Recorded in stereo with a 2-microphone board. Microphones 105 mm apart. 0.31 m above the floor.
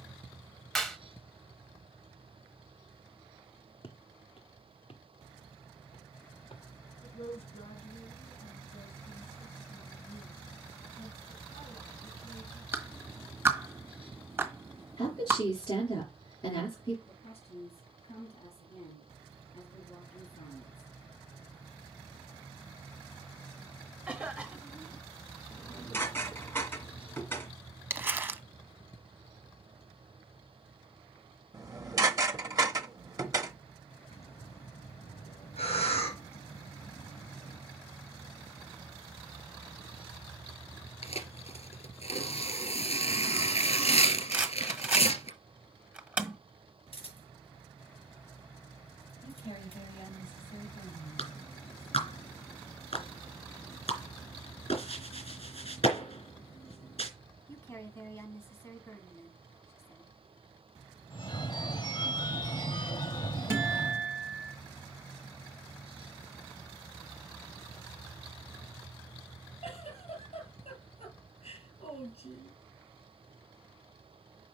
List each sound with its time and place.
0.8 s a clap: 5° left (ahead or behind), 1.1 m
3.8 s footsteps: 65° left (ahead or behind), 1.0 m; by 6.7 s 60° left (ahead or behind), 3 m
7.0 s a woman speaking: 65° left (ahead or behind), 4 m
12.7 s a clap: 20° right (ahead or behind), 1.5 m
15.0 s a woman speaking: 40° left (ahead or behind), 4.5 m
17.1 s a woman speaking: 65° left (ahead or behind), 5 m
24.1 s a cough: 15° right (ahead or behind), 1.0 m
25.5 s dishes clattering: 20° left (ahead or behind), 2 m
27.9 s crumpling: 20° right (ahead or behind), 0.6 m
31.5 s dishes clattering: 35° right (ahead or behind), 0.8 m
34.1 s breathing: 70° left (ahead or behind), 4 m
41.0 s tearing paper: 85° left, 2.0 m
44.3 s a rattle: 15° right (ahead or behind), 1.1 m
46.9 s a camera shutter: 65° left (ahead or behind), 5.5 m
49.2 s a woman speaking: 60° left (ahead or behind), 5.5 m
51.2 s a clap: 75° left (ahead or behind), 3 m
57.5 s a woman speaking: 25° left (ahead or behind), 2.0 m
61.1 s a phone ringing: 50° left (ahead or behind), 0.9 m
63.5 s a guitar: 25° right (ahead or behind), 3.5 m
69.6 s a giggle: 75° left (ahead or behind), 3 m